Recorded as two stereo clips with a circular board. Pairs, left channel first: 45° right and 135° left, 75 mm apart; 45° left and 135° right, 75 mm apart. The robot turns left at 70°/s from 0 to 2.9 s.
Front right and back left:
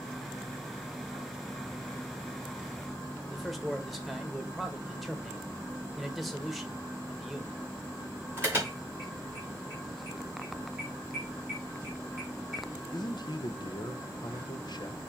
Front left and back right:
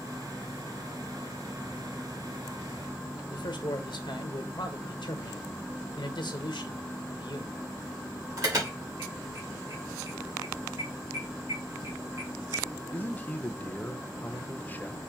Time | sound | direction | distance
3.3 | a man speaking | 45° left | 1.3 m
8.4 | an alarm | 165° right | 3 m
12.9 | a man speaking | 20° right | 0.7 m